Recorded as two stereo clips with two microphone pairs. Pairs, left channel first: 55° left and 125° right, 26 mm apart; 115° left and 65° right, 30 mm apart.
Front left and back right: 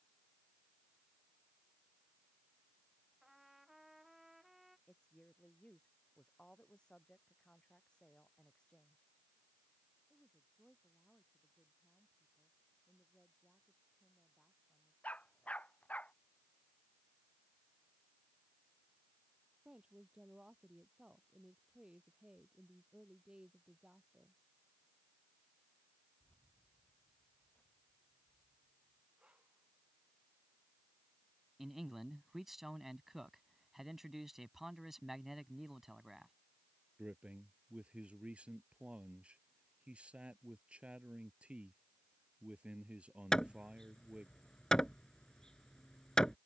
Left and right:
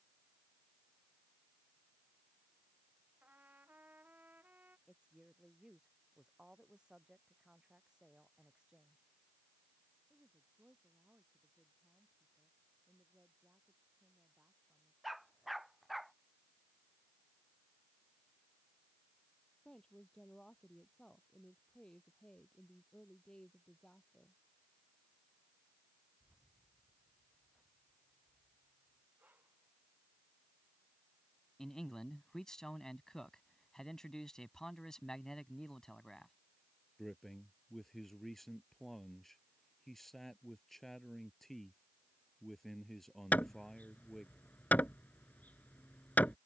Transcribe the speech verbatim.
Its yearly use was all that was subject to contract sale and exchange. It was a joyful hour to the good town people when the red jackets turned their backs on the... French was generosity itself in his praise of Haig in these early days of disaster. In England, Wheatstone and Cooke had introduced a ponderous magnetic needle telegraph. Dripping with his recent plunge, he sat with chattering teeth within his unfired wig.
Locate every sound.
3.2 s a trumpet: 40° right
4.9 s a woman speaking: straight ahead
10.1 s a woman speaking: 25° right
15.0 s a dog barking: 25° left
19.6 s a woman speaking: straight behind
26.2 s keys jangling: 10° left
29.2 s breathing: 80° right
31.6 s a man speaking: 165° left
37.0 s a man speaking: 160° right
43.3 s hammering: 115° left